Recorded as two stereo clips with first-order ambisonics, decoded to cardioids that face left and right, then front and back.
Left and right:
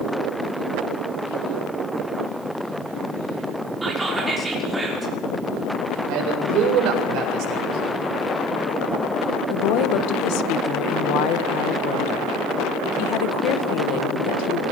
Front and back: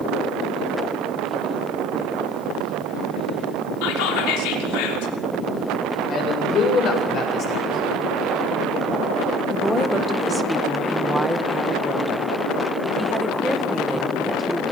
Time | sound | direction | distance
3.8 | whispering | 10° right | 6 m
6.1 | a man speaking | 55° right | 7.5 m
9.5 | a woman speaking | 90° left | 1.4 m